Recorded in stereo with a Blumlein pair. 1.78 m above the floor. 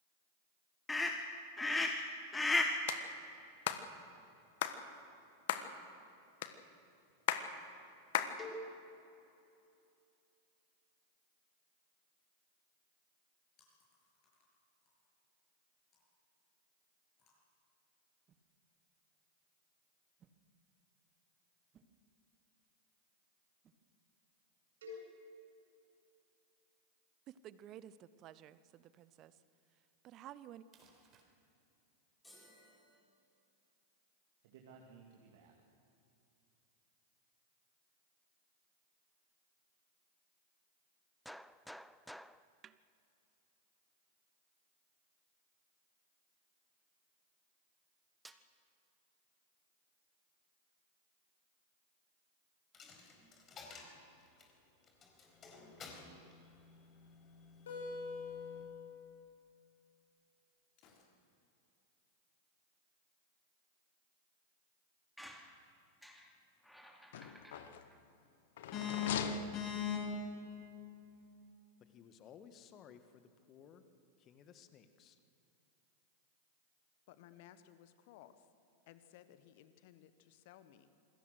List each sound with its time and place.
0.9 s a scream: 10° left, 1.4 m
2.9 s a clap: 55° left, 1.3 m
8.4 s a cowbell: 25° left, 3.5 m
13.6 s chewing: 35° left, 7 m
18.3 s a whoosh: 25° right, 1.7 m
24.8 s a cowbell: 65° right, 8 m
27.3 s a woman speaking: 35° right, 0.9 m
30.7 s crumpling: 30° right, 4 m
32.2 s a chime: 5° left, 6 m
34.4 s a man speaking: 55° right, 3 m
41.2 s a gunshot: straight ahead, 0.6 m
42.6 s a snare drum: 25° right, 0.6 m
48.2 s a snare drum: 5° right, 1.1 m
52.7 s a dropped coin: 25° left, 4 m
57.7 s a guitar: 65° left, 7 m
60.8 s a gunshot: 40° left, 4 m
65.2 s a squeak: straight ahead, 2.5 m
67.1 s a rattle: 55° left, 1.4 m
68.7 s an alarm: 40° left, 9.5 m
71.8 s a man speaking: 30° left, 1.7 m
77.1 s a woman speaking: 50° left, 1.4 m